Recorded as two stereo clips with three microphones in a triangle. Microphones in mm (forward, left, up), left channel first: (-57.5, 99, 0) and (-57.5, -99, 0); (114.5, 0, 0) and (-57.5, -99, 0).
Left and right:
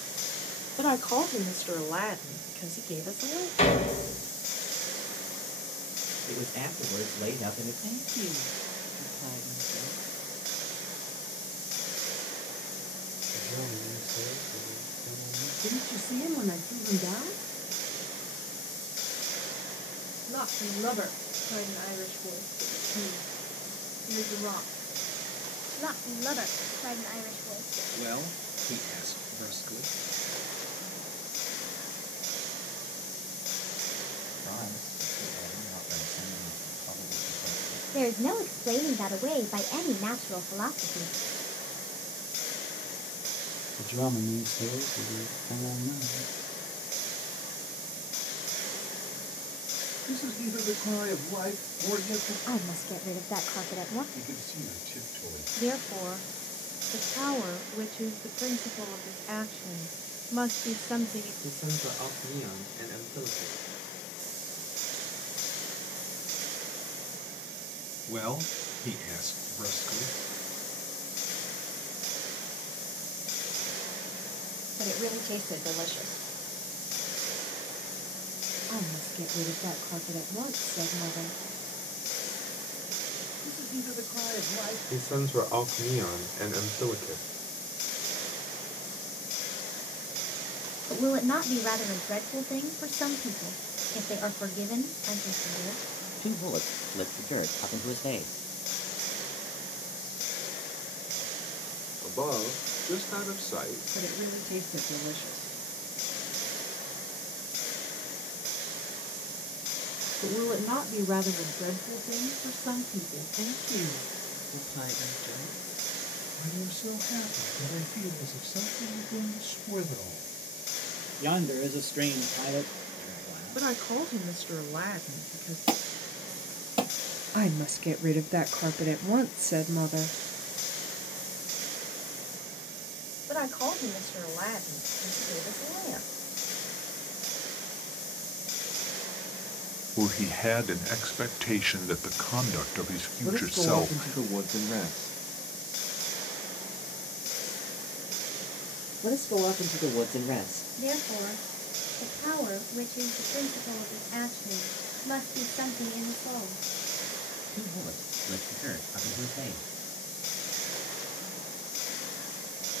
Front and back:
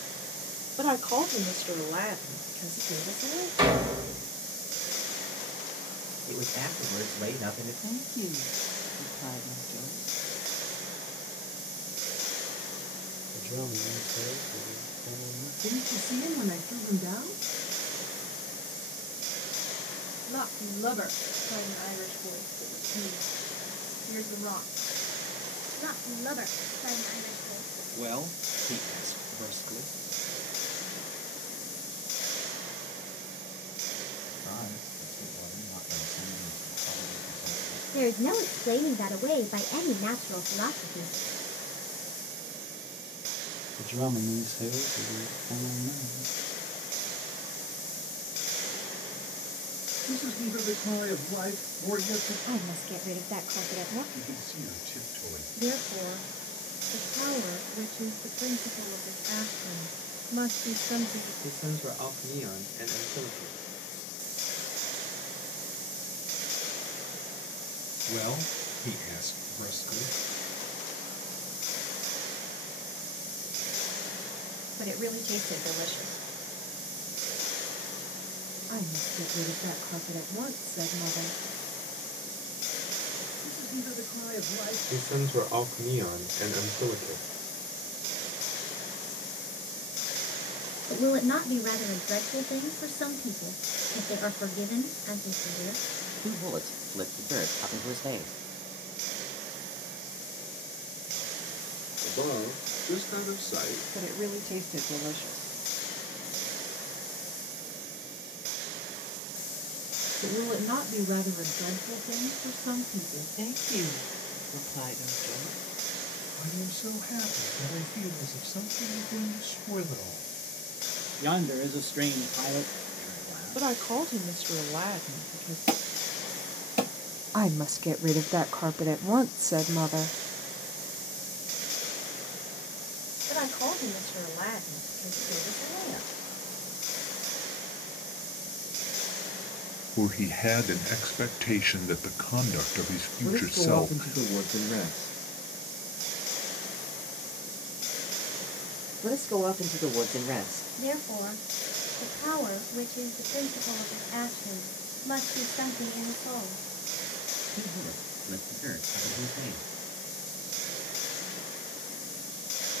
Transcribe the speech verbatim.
But I called him Mister Aladdin because he gave us a milk. It was afterwards laid up in a thank you, replied Mister Didn't you see him when I threw him down? Not the lubber, cried an Irish voice that was smooth. Here's the rock. Not the lubber, cried an Irish voice. Well, he asked brusquely. There is no explaining that away by any natural philosophy. The drama these days is unknown. This is neither the cry of life nor yet the... I must get rid of that carpet at once. You can see her tiptoeing. Therefore, the power, which is the principle of this action, must be something... The center of neon and infinity. Well, he asked brusquely. But it really tasted delicious. I must get rid of that carpet at once, said Mother. This is neither the cry of life. The suns were off neon and unsilicated. But will it not be rather a dreadful thing for some people, if they are forgiven and they forgive? Two bullets flicked the dirt up into his face. Above, just out of sight. But it really tasted delicious. But will it not be rather a dreadful thing for some people? Thank you, replied Mister I am so happy that I feel as if something is going to spoil it all. Yonder is a strange pilot. But I called him Mister Aladdin because... I must get rid of that carpet at once, said Mother. But I called him Mister Aladdin because he gave us a lamp. For he had an expectation that the conduct of his future self... Let us go off into the woods and rest. Let us go off into the woods and rest. Therefore, the power, which is the principle of this action, must be something in the soul. Two bullets licked the dirt up into his face.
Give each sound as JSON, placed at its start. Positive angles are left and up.
{"t": 0.8, "sound": "a woman speaking", "azimuth_deg": 150, "distance_m": 0.8}
{"t": 3.6, "sound": "a door slam", "azimuth_deg": 145, "distance_m": 1.0}
{"t": 6.3, "sound": "a man speaking", "azimuth_deg": -140, "distance_m": 1.1}
{"t": 7.8, "sound": "a woman speaking", "azimuth_deg": -40, "distance_m": 0.6}
{"t": 13.3, "sound": "a man speaking", "azimuth_deg": -115, "distance_m": 1.1}
{"t": 15.6, "sound": "a woman speaking", "azimuth_deg": -165, "distance_m": 1.2}
{"t": 20.3, "sound": "a woman speaking", "azimuth_deg": 40, "distance_m": 1.6}
{"t": 25.8, "sound": "a woman speaking", "azimuth_deg": -175, "distance_m": 0.9}
{"t": 27.9, "sound": "a man speaking", "azimuth_deg": -100, "distance_m": 0.6}
{"t": 34.3, "sound": "a man speaking", "azimuth_deg": 35, "distance_m": 2.5}
{"t": 37.9, "sound": "a woman speaking", "azimuth_deg": 0, "distance_m": 0.6}
{"t": 43.8, "sound": "a man speaking", "azimuth_deg": 155, "distance_m": 1.1}
{"t": 50.1, "sound": "a man speaking", "azimuth_deg": 50, "distance_m": 2.5}
{"t": 52.5, "sound": "a woman speaking", "azimuth_deg": 165, "distance_m": 0.5}
{"t": 54.1, "sound": "a man speaking", "azimuth_deg": -130, "distance_m": 2.0}
{"t": 55.6, "sound": "a woman speaking", "azimuth_deg": 180, "distance_m": 0.6}
{"t": 61.4, "sound": "a man speaking", "azimuth_deg": -160, "distance_m": 2.0}
{"t": 68.1, "sound": "a man speaking", "azimuth_deg": -5, "distance_m": 1.7}
{"t": 74.8, "sound": "a woman speaking", "azimuth_deg": -160, "distance_m": 1.2}
{"t": 78.7, "sound": "a woman speaking", "azimuth_deg": -155, "distance_m": 0.8}
{"t": 83.4, "sound": "a man speaking", "azimuth_deg": 10, "distance_m": 1.3}
{"t": 84.9, "sound": "a man speaking", "azimuth_deg": -175, "distance_m": 1.3}
{"t": 90.9, "sound": "a woman speaking", "azimuth_deg": 10, "distance_m": 1.1}
{"t": 96.2, "sound": "a man speaking", "azimuth_deg": 145, "distance_m": 0.5}
{"t": 102.0, "sound": "a man speaking", "azimuth_deg": 5, "distance_m": 1.2}
{"t": 104.0, "sound": "a woman speaking", "azimuth_deg": -95, "distance_m": 0.7}
{"t": 110.2, "sound": "a woman speaking", "azimuth_deg": -165, "distance_m": 1.2}
{"t": 113.4, "sound": "a woman speaking", "azimuth_deg": 75, "distance_m": 1.0}
{"t": 116.4, "sound": "a man speaking", "azimuth_deg": 60, "distance_m": 1.6}
{"t": 121.2, "sound": "a man speaking", "azimuth_deg": -130, "distance_m": 0.8}
{"t": 123.5, "sound": "a woman speaking", "azimuth_deg": -85, "distance_m": 0.5}
{"t": 125.7, "sound": "an alarm", "azimuth_deg": -150, "distance_m": 1.2}
{"t": 127.3, "sound": "a woman speaking", "azimuth_deg": -80, "distance_m": 0.5}
{"t": 133.3, "sound": "a woman speaking", "azimuth_deg": 15, "distance_m": 2.0}
{"t": 140.0, "sound": "a man speaking", "azimuth_deg": 0, "distance_m": 0.5}
{"t": 143.2, "sound": "a man speaking", "azimuth_deg": 5, "distance_m": 0.6}
{"t": 149.0, "sound": "a man speaking", "azimuth_deg": 135, "distance_m": 0.6}
{"t": 150.8, "sound": "a woman speaking", "azimuth_deg": 60, "distance_m": 1.6}
{"t": 157.5, "sound": "a man speaking", "azimuth_deg": -175, "distance_m": 2.5}